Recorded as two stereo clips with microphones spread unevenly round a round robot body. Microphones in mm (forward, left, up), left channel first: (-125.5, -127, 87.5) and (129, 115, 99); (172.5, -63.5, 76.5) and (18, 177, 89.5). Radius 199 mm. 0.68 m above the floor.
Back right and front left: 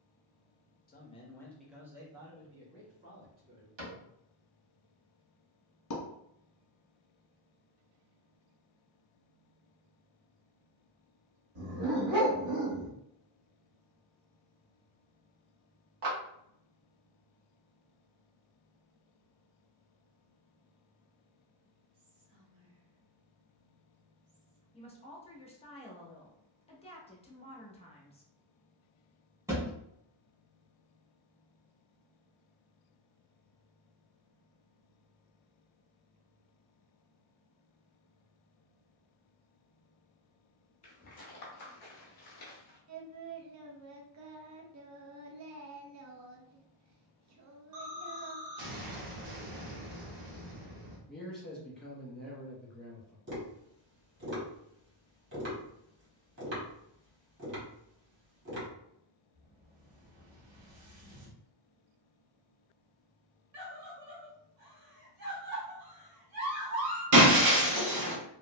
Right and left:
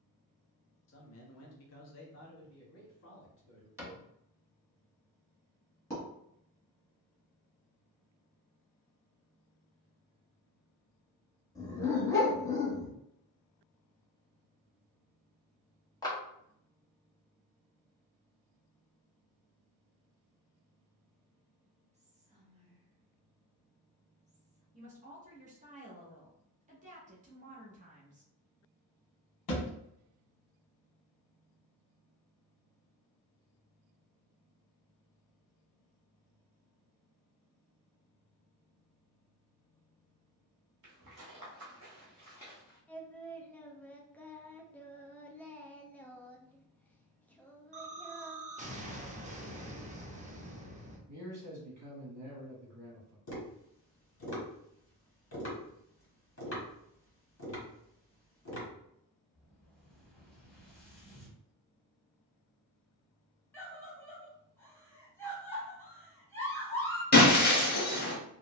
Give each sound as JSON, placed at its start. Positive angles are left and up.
{"t": 0.9, "sound": "a man speaking", "azimuth_deg": -80, "distance_m": 0.7}
{"t": 3.8, "sound": "a cupboard door", "azimuth_deg": 40, "distance_m": 1.5}
{"t": 5.9, "sound": "a pop", "azimuth_deg": -130, "distance_m": 1.3}
{"t": 11.6, "sound": "a dog barking", "azimuth_deg": 20, "distance_m": 1.2}
{"t": 16.0, "sound": "a clap", "azimuth_deg": 20, "distance_m": 1.1}
{"t": 21.9, "sound": "whispering", "azimuth_deg": 60, "distance_m": 1.3}
{"t": 24.7, "sound": "a woman speaking", "azimuth_deg": 170, "distance_m": 0.9}
{"t": 29.5, "sound": "a thud", "azimuth_deg": -40, "distance_m": 1.0}
{"t": 40.8, "sound": "footsteps", "azimuth_deg": 155, "distance_m": 1.1}
{"t": 42.9, "sound": "singing", "azimuth_deg": 25, "distance_m": 0.7}
{"t": 47.7, "sound": "an explosion", "azimuth_deg": 55, "distance_m": 0.9}
{"t": 51.1, "sound": "a man speaking", "azimuth_deg": 135, "distance_m": 1.4}
{"t": 53.3, "sound": "tapping", "azimuth_deg": -15, "distance_m": 1.8}
{"t": 59.3, "sound": "an explosion", "azimuth_deg": 30, "distance_m": 1.1}
{"t": 63.5, "sound": "a scream", "azimuth_deg": 25, "distance_m": 2.0}
{"t": 67.1, "sound": "breaking glass", "azimuth_deg": 0, "distance_m": 1.6}